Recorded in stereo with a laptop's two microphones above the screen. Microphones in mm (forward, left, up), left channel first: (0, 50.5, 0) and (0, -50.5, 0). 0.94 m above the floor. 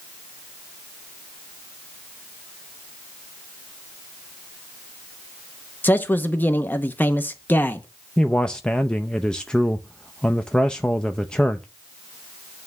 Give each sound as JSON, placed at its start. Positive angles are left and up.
{"t": 5.8, "sound": "a man speaking", "side_deg": 20, "distance_m": 0.8}
{"t": 8.2, "sound": "a man speaking", "side_deg": 10, "distance_m": 0.6}